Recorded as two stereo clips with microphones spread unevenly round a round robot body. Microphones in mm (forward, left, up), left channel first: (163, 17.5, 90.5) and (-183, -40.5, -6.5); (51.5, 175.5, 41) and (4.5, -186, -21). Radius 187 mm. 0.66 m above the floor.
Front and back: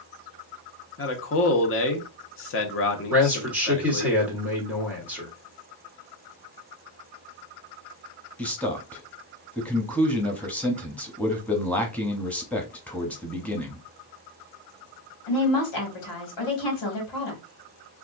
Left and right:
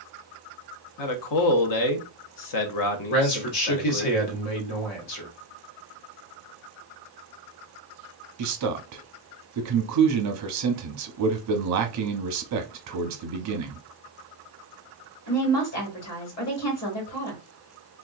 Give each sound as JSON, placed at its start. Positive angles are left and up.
{"t": 1.0, "sound": "a man speaking", "azimuth_deg": 70, "distance_m": 0.7}
{"t": 3.1, "sound": "a man speaking", "azimuth_deg": 110, "distance_m": 1.1}
{"t": 8.4, "sound": "a man speaking", "azimuth_deg": -90, "distance_m": 0.8}
{"t": 15.3, "sound": "a woman speaking", "azimuth_deg": 35, "distance_m": 1.6}